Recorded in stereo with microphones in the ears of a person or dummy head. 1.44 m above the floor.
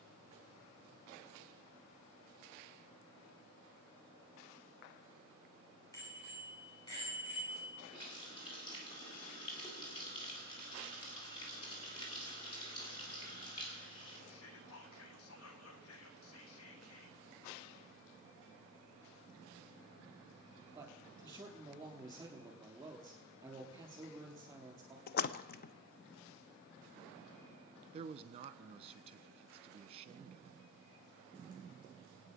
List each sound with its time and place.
5.9 s a bicycle bell: 20° left (ahead or behind), 9.5 m
7.9 s a running tap: 25° left (ahead or behind), 4 m
14.3 s whispering: 75° left (ahead or behind), 0.9 m
20.8 s a man speaking: 15° right (ahead or behind), 3 m
25.1 s a splash: 45° left (ahead or behind), 0.5 m
27.9 s a man speaking: 30° right (ahead or behind), 1.1 m